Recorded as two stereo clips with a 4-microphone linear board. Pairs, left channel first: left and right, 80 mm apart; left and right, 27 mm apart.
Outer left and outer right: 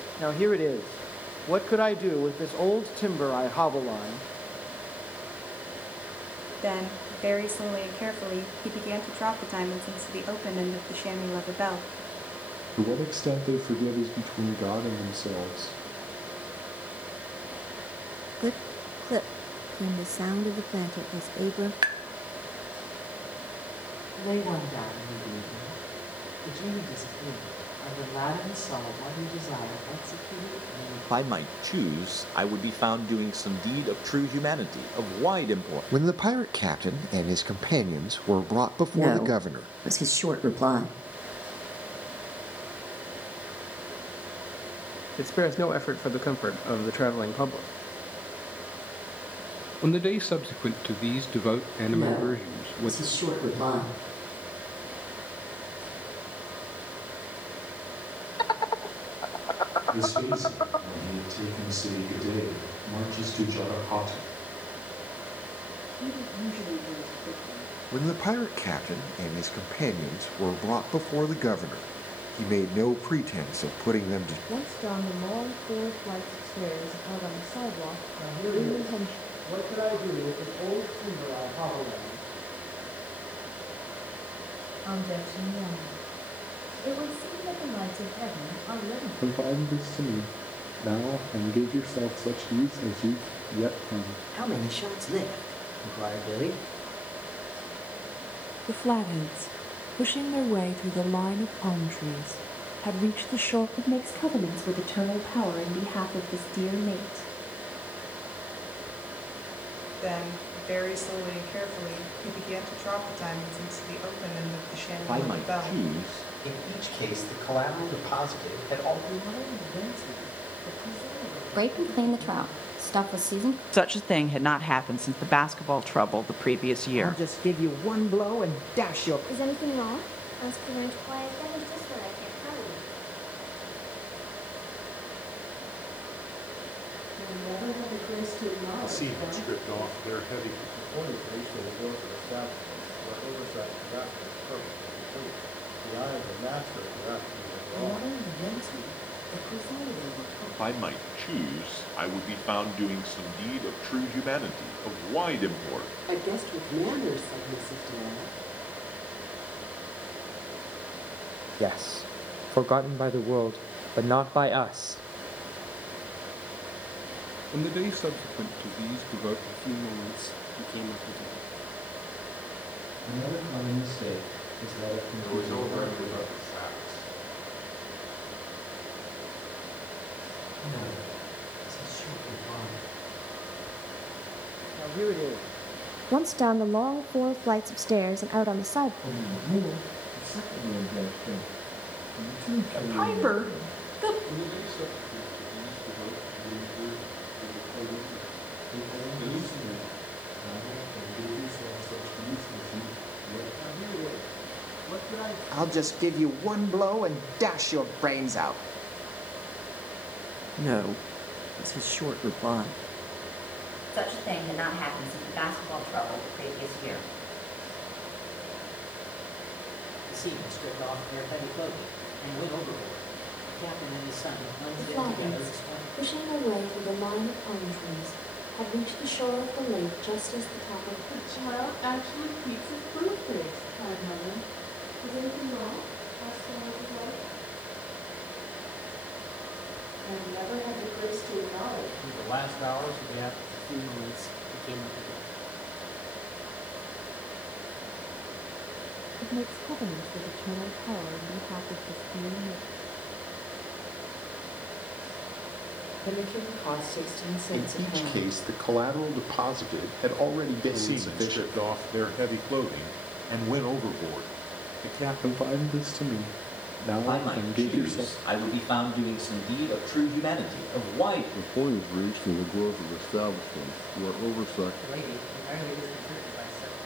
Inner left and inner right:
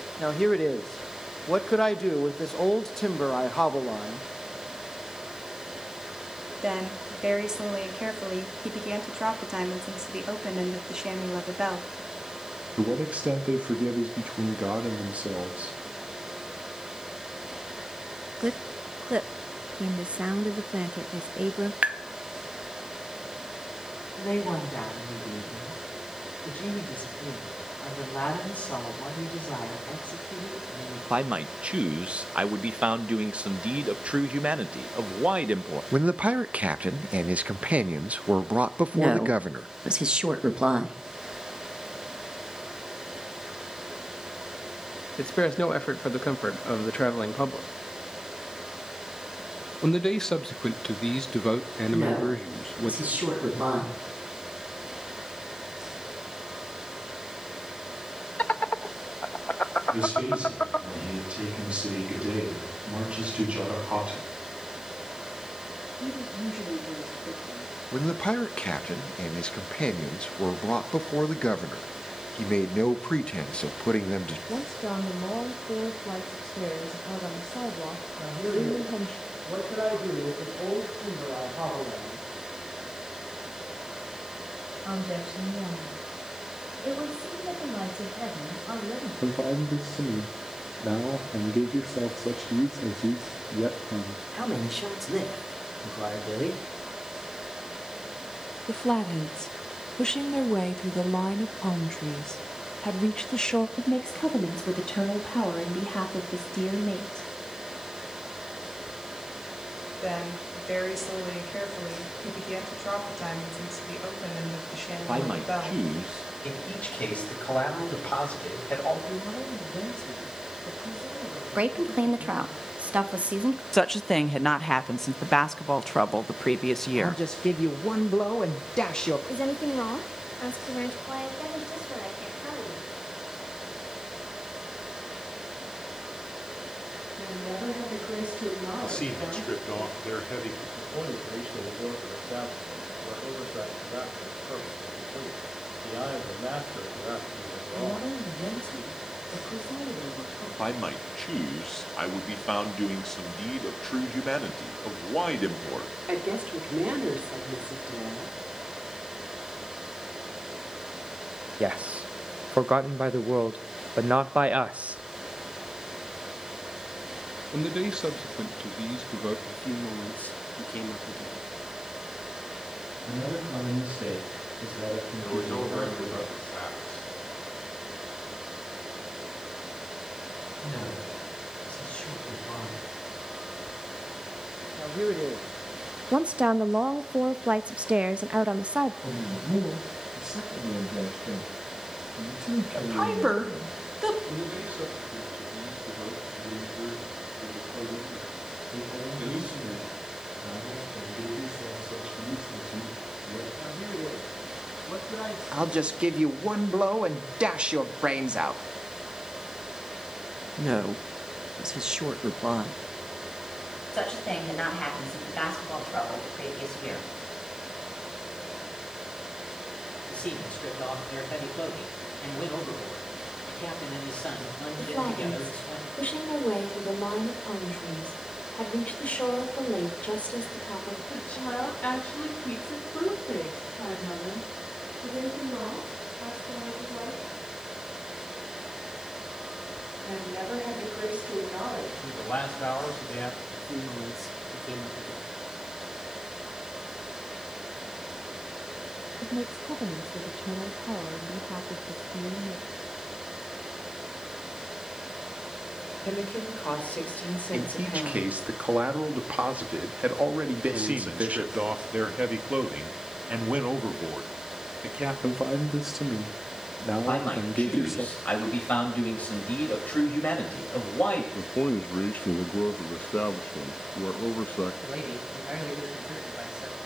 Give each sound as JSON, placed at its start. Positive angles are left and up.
{"t": 0.2, "sound": "a man speaking", "side_deg": 15, "distance_m": 1.0}
{"t": 6.6, "sound": "a woman speaking", "side_deg": -25, "distance_m": 1.8}
{"t": 12.8, "sound": "a man speaking", "side_deg": -60, "distance_m": 1.3}
{"t": 18.4, "sound": "a woman speaking", "side_deg": -50, "distance_m": 0.6}
{"t": 21.8, "sound": "tapping", "side_deg": -60, "distance_m": 1.0}
{"t": 24.2, "sound": "a woman speaking", "side_deg": 85, "distance_m": 6.5}
{"t": 31.1, "sound": "a man speaking", "side_deg": -50, "distance_m": 0.6}
{"t": 35.9, "sound": "a man speaking", "side_deg": -60, "distance_m": 0.6}
{"t": 38.9, "sound": "a woman speaking", "side_deg": -35, "distance_m": 1.1}
{"t": 45.2, "sound": "a man speaking", "side_deg": 40, "distance_m": 0.7}
{"t": 49.8, "sound": "a man speaking", "side_deg": 20, "distance_m": 0.8}
{"t": 51.9, "sound": "a woman speaking", "side_deg": -75, "distance_m": 10.0}
{"t": 58.4, "sound": "laughter", "side_deg": 60, "distance_m": 0.8}
{"t": 59.9, "sound": "a man speaking", "side_deg": -50, "distance_m": 10.0}
{"t": 66.0, "sound": "a woman speaking", "side_deg": -25, "distance_m": 2.5}
{"t": 67.9, "sound": "a man speaking", "side_deg": 40, "distance_m": 1.0}
{"t": 74.5, "sound": "a woman speaking", "side_deg": 30, "distance_m": 1.4}
{"t": 78.2, "sound": "a man speaking", "side_deg": -60, "distance_m": 4.5}
{"t": 84.8, "sound": "a woman speaking", "side_deg": -35, "distance_m": 5.0}
{"t": 89.2, "sound": "a man speaking", "side_deg": 0, "distance_m": 1.4}
{"t": 94.3, "sound": "a man speaking", "side_deg": -5, "distance_m": 3.0}
{"t": 98.7, "sound": "a woman speaking", "side_deg": 25, "distance_m": 1.1}
{"t": 103.8, "sound": "a woman speaking", "side_deg": 30, "distance_m": 1.7}
{"t": 110.0, "sound": "a woman speaking", "side_deg": 5, "distance_m": 4.0}
{"t": 115.1, "sound": "a man speaking", "side_deg": -45, "distance_m": 1.1}
{"t": 116.4, "sound": "a man speaking", "side_deg": 65, "distance_m": 6.5}
{"t": 119.1, "sound": "a woman speaking", "side_deg": 45, "distance_m": 6.0}
{"t": 121.5, "sound": "a woman speaking", "side_deg": -60, "distance_m": 1.3}
{"t": 123.7, "sound": "a woman speaking", "side_deg": 10, "distance_m": 0.6}
{"t": 127.0, "sound": "a man speaking", "side_deg": 25, "distance_m": 0.9}
{"t": 129.3, "sound": "a woman speaking", "side_deg": 70, "distance_m": 1.3}
{"t": 131.1, "sound": "a woman speaking", "side_deg": -35, "distance_m": 5.0}
{"t": 137.2, "sound": "a woman speaking", "side_deg": -80, "distance_m": 9.0}
{"t": 138.8, "sound": "a man speaking", "side_deg": 40, "distance_m": 2.5}
{"t": 140.8, "sound": "a man speaking", "side_deg": -50, "distance_m": 4.5}
{"t": 147.7, "sound": "a woman speaking", "side_deg": 55, "distance_m": 4.0}
{"t": 150.6, "sound": "a man speaking", "side_deg": 15, "distance_m": 1.4}
{"t": 156.1, "sound": "a woman speaking", "side_deg": -65, "distance_m": 3.0}
{"t": 161.6, "sound": "a man speaking", "side_deg": -55, "distance_m": 0.6}
{"t": 167.5, "sound": "a man speaking", "side_deg": -30, "distance_m": 0.8}
{"t": 169.5, "sound": "a man speaking", "side_deg": 75, "distance_m": 1.2}
{"t": 173.1, "sound": "a man speaking", "side_deg": -80, "distance_m": 9.0}
{"t": 175.2, "sound": "a man speaking", "side_deg": 55, "distance_m": 8.0}
{"t": 180.6, "sound": "a woman speaking", "side_deg": 55, "distance_m": 9.0}
{"t": 184.8, "sound": "a man speaking", "side_deg": -30, "distance_m": 1.2}
{"t": 186.1, "sound": "a woman speaking", "side_deg": -50, "distance_m": 0.6}
{"t": 189.0, "sound": "a man speaking", "side_deg": -25, "distance_m": 6.5}
{"t": 192.7, "sound": "a woman speaking", "side_deg": -20, "distance_m": 2.0}
{"t": 194.3, "sound": "a man speaking", "side_deg": -85, "distance_m": 9.5}
{"t": 198.7, "sound": "a man speaking", "side_deg": -35, "distance_m": 8.0}
{"t": 203.6, "sound": "a man speaking", "side_deg": 70, "distance_m": 6.5}
{"t": 205.5, "sound": "a man speaking", "side_deg": -45, "distance_m": 1.1}
{"t": 210.6, "sound": "a woman speaking", "side_deg": -25, "distance_m": 0.8}
{"t": 213.9, "sound": "a woman speaking", "side_deg": 25, "distance_m": 6.0}
{"t": 220.1, "sound": "a man speaking", "side_deg": 55, "distance_m": 8.0}
{"t": 224.8, "sound": "a woman speaking", "side_deg": 65, "distance_m": 3.5}
{"t": 231.1, "sound": "a woman speaking", "side_deg": 70, "distance_m": 3.5}
{"t": 235.0, "sound": "a woman speaking", "side_deg": -85, "distance_m": 10.0}
{"t": 240.1, "sound": "a woman speaking", "side_deg": -80, "distance_m": 8.0}
{"t": 242.0, "sound": "a man speaking", "side_deg": 70, "distance_m": 6.5}
{"t": 243.5, "sound": "a man speaking", "side_deg": 0, "distance_m": 1.9}
{"t": 249.2, "sound": "a woman speaking", "side_deg": -25, "distance_m": 1.1}
{"t": 256.0, "sound": "a woman speaking", "side_deg": 85, "distance_m": 3.0}
{"t": 257.5, "sound": "a man speaking", "side_deg": -65, "distance_m": 1.5}
{"t": 260.7, "sound": "a man speaking", "side_deg": -55, "distance_m": 1.5}
{"t": 265.2, "sound": "a man speaking", "side_deg": -10, "distance_m": 1.3}
{"t": 267.1, "sound": "a man speaking", "side_deg": 75, "distance_m": 6.0}
{"t": 271.3, "sound": "a man speaking", "side_deg": 65, "distance_m": 0.7}
{"t": 274.8, "sound": "a man speaking", "side_deg": -35, "distance_m": 5.0}